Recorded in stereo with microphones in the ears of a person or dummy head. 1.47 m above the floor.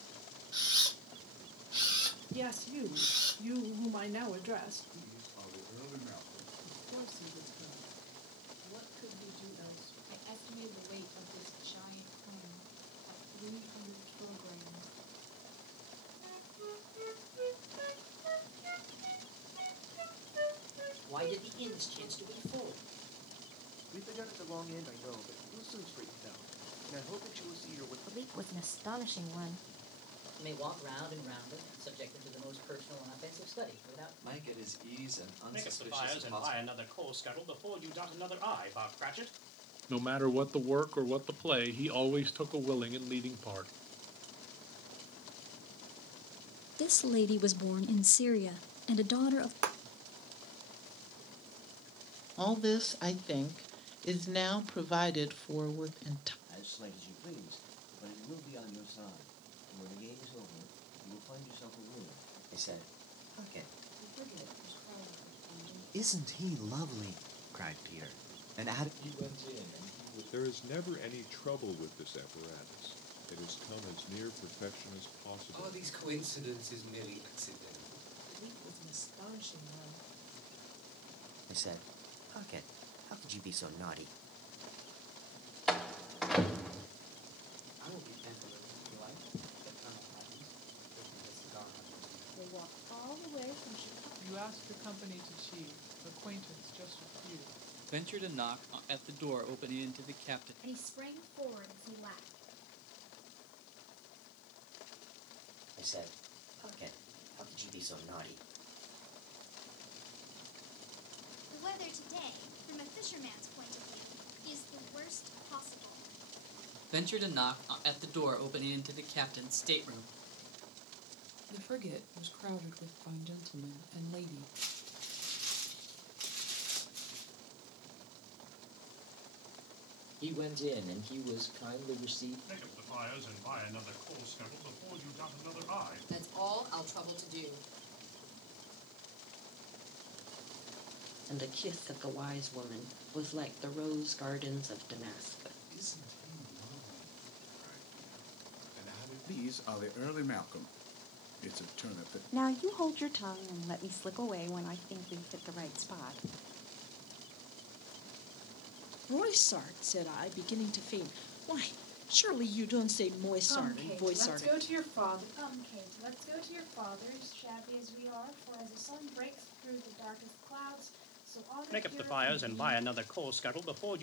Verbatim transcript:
Yes, you. You whom I now address. These are the early Malcolm. Of course he was good. What could we do else? I estimated the weight of this giant coin at three hundred kilograms. Why did the end's chance to be full? We began at the wrong end, I know, but we'll soon straighten it out. And I hope that you will see your way. The leap was an astonishing one. You may walk round and round it, subjected to the most personal and offensive study, without... Make it as easy and unsuspicious as possible. And buy another coal scuttle before you dot another I, Bob Cratchit. No matter what the work or what the play, he always took a willing and leading part. This lady was born in Syria, and a daughter of... All this, I think, is now provided for with entire... As slight as you please, but it will be on your side. And when the game is over, you will find yourself a room. I said, okay. Isn't he lovely? Cried Peter. And Adam... He went in, and he was... There is never any trouble with this apparatus. It has come as near perfection as possible. Are these coincidences merely accidental? The leap was an astonishing one. I said, Pocket, how could you be so naughty? I will be thankful if you like. That Colonel Hopkins, the cigar hunter. They walked all the way from Chicago. You asked the company to chief, acquaintance just with you. Ventured a knock at the door opening into the captain. And he sprang forward as he laughed. I said, Pocket, how could you be so naughty? The weather today, from a fisherman's point of view, is the worst possible. Ventured a knock at the door opening into the captain's stateroom. The frigate was crowded with fine gentlemen and ladies. He went in, and he was kindly received. Make up the fires and buy another coal scuttle before you dot another I. That's all I'll trouble to do. And the kiss of the wise woman was like the rose gardens of Damascus. Isn't he lovely? And how did these are the early Malcolm. It's a turnip that... Now you hold your tongue and let me slip away when I think we've hit the right spot. Moissart, said I, beginning to faint. Why, surely you don't say Moissart and Voissart. Let's go to your father. Come, Kate, let's go to your father, as shabby as we are, for as the sun breaks through the darkest clouds, so on... Make up the fires and buy another coal scuttle before you...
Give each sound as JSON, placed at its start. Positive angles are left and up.
{"t": 0.5, "sound": "a camera shutter", "side_deg": -20, "distance_m": 2.5}
{"t": 2.3, "sound": "a woman speaking", "side_deg": -40, "distance_m": 1.5}
{"t": 4.9, "sound": "a man speaking", "side_deg": -70, "distance_m": 2.5}
{"t": 6.6, "sound": "a woman speaking", "side_deg": -70, "distance_m": 4.5}
{"t": 10.1, "sound": "a woman speaking", "side_deg": -25, "distance_m": 3.0}
{"t": 16.2, "sound": "a flute", "side_deg": -50, "distance_m": 1.2}
{"t": 21.1, "sound": "a man speaking", "side_deg": -30, "distance_m": 2.5}
{"t": 23.9, "sound": "a man speaking", "side_deg": 5, "distance_m": 1.2}
{"t": 28.1, "sound": "a woman speaking", "side_deg": -10, "distance_m": 0.6}
{"t": 30.4, "sound": "a man speaking", "side_deg": -15, "distance_m": 2.0}
{"t": 34.2, "sound": "a man speaking", "side_deg": -40, "distance_m": 3.0}
{"t": 35.5, "sound": "a man speaking", "side_deg": -25, "distance_m": 2.0}
{"t": 39.9, "sound": "a man speaking", "side_deg": -10, "distance_m": 0.7}
{"t": 46.8, "sound": "a woman speaking", "side_deg": 60, "distance_m": 0.5}
{"t": 49.6, "sound": "a clap", "side_deg": -55, "distance_m": 1.2}
{"t": 52.4, "sound": "a woman speaking", "side_deg": 5, "distance_m": 0.7}
{"t": 56.5, "sound": "a man speaking", "side_deg": 10, "distance_m": 1.5}
{"t": 62.5, "sound": "a man speaking", "side_deg": -60, "distance_m": 1.6}
{"t": 64.0, "sound": "a woman speaking", "side_deg": -50, "distance_m": 3.0}
{"t": 65.9, "sound": "a man speaking", "side_deg": -15, "distance_m": 0.8}
{"t": 69.0, "sound": "a man speaking", "side_deg": -10, "distance_m": 1.9}
{"t": 70.3, "sound": "a man speaking", "side_deg": 50, "distance_m": 0.5}
{"t": 75.5, "sound": "a man speaking", "side_deg": -65, "distance_m": 4.0}
{"t": 78.3, "sound": "a woman speaking", "side_deg": -50, "distance_m": 3.5}
{"t": 81.5, "sound": "a man speaking", "side_deg": -55, "distance_m": 0.7}
{"t": 85.7, "sound": "a door slam", "side_deg": 0, "distance_m": 0.5}
{"t": 87.8, "sound": "a man speaking", "side_deg": -40, "distance_m": 3.5}
{"t": 92.4, "sound": "a woman speaking", "side_deg": 25, "distance_m": 1.0}
{"t": 94.2, "sound": "a woman speaking", "side_deg": -5, "distance_m": 1.2}
{"t": 97.9, "sound": "a man speaking", "side_deg": -40, "distance_m": 0.6}
{"t": 100.6, "sound": "a woman speaking", "side_deg": -60, "distance_m": 1.2}
{"t": 105.8, "sound": "a man speaking", "side_deg": -30, "distance_m": 3.0}
{"t": 111.5, "sound": "a woman speaking", "side_deg": 65, "distance_m": 1.4}
{"t": 116.9, "sound": "a man speaking", "side_deg": -90, "distance_m": 1.4}
{"t": 121.5, "sound": "a woman speaking", "side_deg": -60, "distance_m": 1.0}
{"t": 124.5, "sound": "crumpling", "side_deg": -55, "distance_m": 3.0}
{"t": 130.2, "sound": "a man speaking", "side_deg": -35, "distance_m": 1.8}
{"t": 132.5, "sound": "a man speaking", "side_deg": -60, "distance_m": 5.0}
{"t": 136.1, "sound": "a woman speaking", "side_deg": -70, "distance_m": 3.0}
{"t": 141.3, "sound": "a woman speaking", "side_deg": -5, "distance_m": 1.4}
{"t": 145.7, "sound": "a man speaking", "side_deg": -45, "distance_m": 4.5}
{"t": 149.3, "sound": "a man speaking", "side_deg": 60, "distance_m": 0.9}
{"t": 152.3, "sound": "a woman speaking", "side_deg": 10, "distance_m": 0.8}
{"t": 159.1, "sound": "a woman speaking", "side_deg": 55, "distance_m": 0.6}
{"t": 163.5, "sound": "a woman speaking", "side_deg": -65, "distance_m": 4.0}
{"t": 165.3, "sound": "a woman speaking", "side_deg": -35, "distance_m": 3.5}
{"t": 171.7, "sound": "a man speaking", "side_deg": 15, "distance_m": 0.8}